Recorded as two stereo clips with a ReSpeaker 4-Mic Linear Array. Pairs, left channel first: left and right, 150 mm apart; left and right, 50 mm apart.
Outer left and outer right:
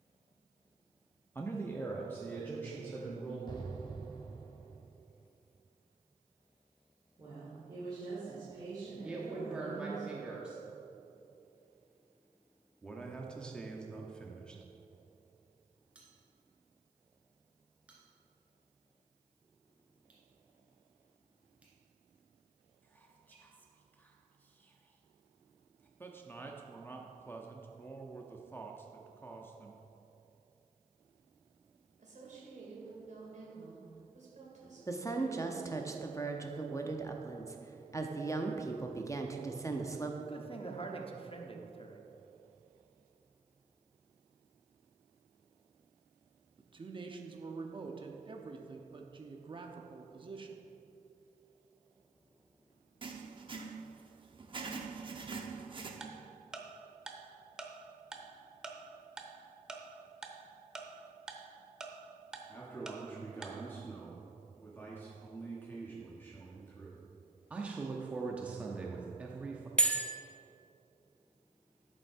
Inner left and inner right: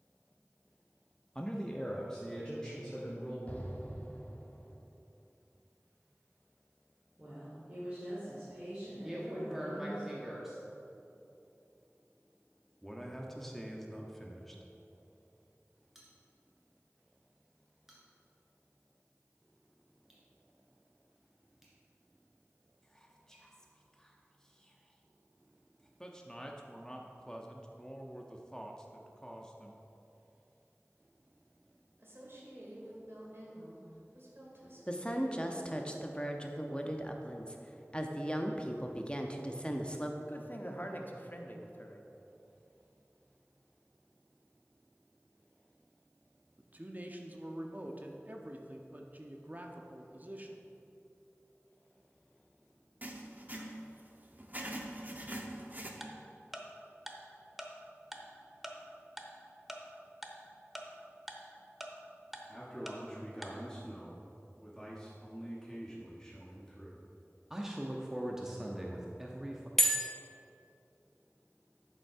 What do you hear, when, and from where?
1.4 s a man speaking: 15° left (ahead or behind), 0.5 m
3.5 s an explosion: 30° left (ahead or behind), 1.1 m
7.2 s a woman speaking: 25° right (ahead or behind), 2.5 m
9.0 s a woman speaking: 5° right (ahead or behind), 1.1 m
12.8 s a man speaking: 5° left (ahead or behind), 1.0 m
15.9 s a bell: 10° right (ahead or behind), 1.9 m
22.8 s whispering: 10° left (ahead or behind), 0.7 m
26.0 s a man speaking: 15° left (ahead or behind), 0.6 m
32.0 s a woman speaking: 55° right (ahead or behind), 2 m
34.9 s a woman speaking: 20° left (ahead or behind), 0.6 m
40.2 s a man speaking: 40° left (ahead or behind), 0.8 m
46.6 s a man speaking: 35° right (ahead or behind), 0.8 m
53.0 s writing: 35° right (ahead or behind), 0.8 m
56.0 s ticking: 5° right (ahead or behind), 0.8 m
62.5 s a man speaking: 15° left (ahead or behind), 1.3 m
67.5 s a man speaking: 10° right (ahead or behind), 0.7 m
69.8 s a bell: 5° left (ahead or behind), 0.5 m